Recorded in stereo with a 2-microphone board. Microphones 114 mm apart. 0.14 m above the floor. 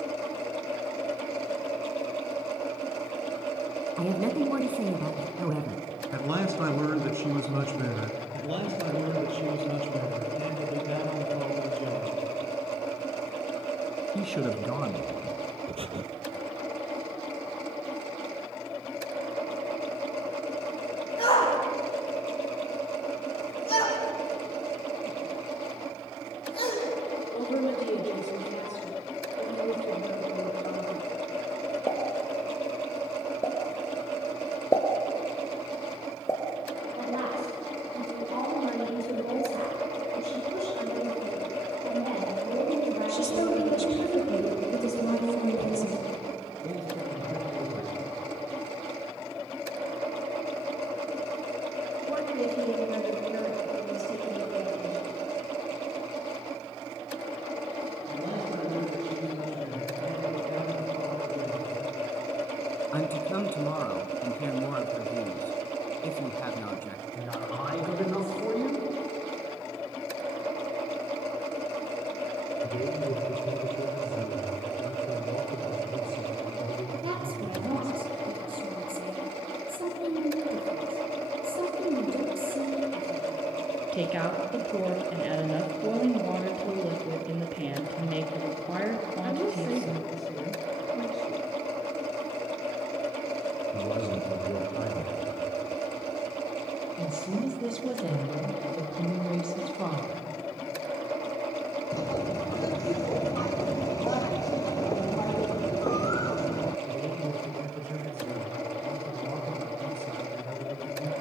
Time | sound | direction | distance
4.0 | a woman speaking | 15° right (ahead or behind) | 1.1 m
6.1 | a man speaking | 25° right (ahead or behind) | 1.7 m
8.3 | a man speaking | 60° right (ahead or behind) | 3.5 m
14.2 | a man speaking | 5° right (ahead or behind) | 1.1 m
15.7 | breathing | 55° right (ahead or behind) | 1.0 m
21.2 | a shout | 50° left (ahead or behind) | 6.5 m
27.3 | a woman speaking | 75° left (ahead or behind) | 5.5 m
31.9 | a pop | 25° left (ahead or behind) | 1.8 m
37.0 | a woman speaking | 70° right (ahead or behind) | 7 m
43.1 | a woman speaking | 65° left (ahead or behind) | 8 m
46.6 | a man speaking | 35° right (ahead or behind) | 6.5 m
52.0 | a woman speaking | 30° right (ahead or behind) | 8 m
58.1 | a man speaking | 75° right (ahead or behind) | 7.5 m
62.9 | a man speaking | 20° left (ahead or behind) | 1.1 m
67.1 | a man speaking | 5° right (ahead or behind) | 8 m
72.6 | a man speaking | 60° left (ahead or behind) | 7.5 m
77.0 | a woman speaking | 50° right (ahead or behind) | 3.5 m
83.9 | a woman speaking | 10° right (ahead or behind) | 2.5 m
89.2 | a woman speaking | centre (ahead or behind) | 2.5 m
93.7 | a man speaking | 45° left (ahead or behind) | 5 m
97.0 | a woman speaking | 10° right (ahead or behind) | 3.5 m
101.9 | a bird | 30° left (ahead or behind) | 0.5 m
106.9 | a man speaking | 20° right (ahead or behind) | 4.5 m